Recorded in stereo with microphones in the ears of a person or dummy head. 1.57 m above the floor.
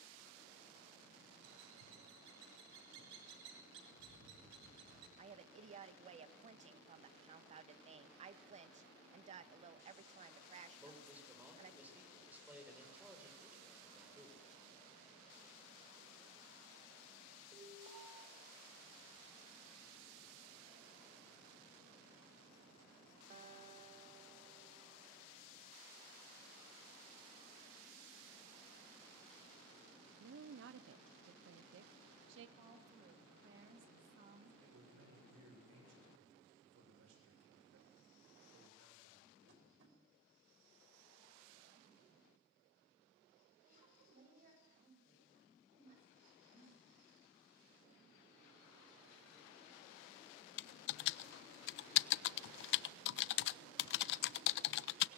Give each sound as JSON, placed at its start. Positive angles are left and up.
{"t": 1.4, "sound": "a bird", "side_deg": -70, "distance_m": 3.5}
{"t": 5.2, "sound": "a woman speaking", "side_deg": -30, "distance_m": 1.2}
{"t": 10.8, "sound": "a man speaking", "side_deg": -15, "distance_m": 4.5}
{"t": 17.5, "sound": "an alarm", "side_deg": -30, "distance_m": 4.5}
{"t": 23.3, "sound": "a guitar", "side_deg": -45, "distance_m": 3.0}
{"t": 30.2, "sound": "a woman speaking", "side_deg": -75, "distance_m": 0.7}
{"t": 32.6, "sound": "a woman speaking", "side_deg": -50, "distance_m": 3.0}
{"t": 34.6, "sound": "a man speaking", "side_deg": -80, "distance_m": 7.0}
{"t": 39.5, "sound": "tapping", "side_deg": -80, "distance_m": 6.5}
{"t": 43.6, "sound": "a woman speaking", "side_deg": -55, "distance_m": 9.5}
{"t": 50.6, "sound": "typing on a keyboard", "side_deg": 65, "distance_m": 0.6}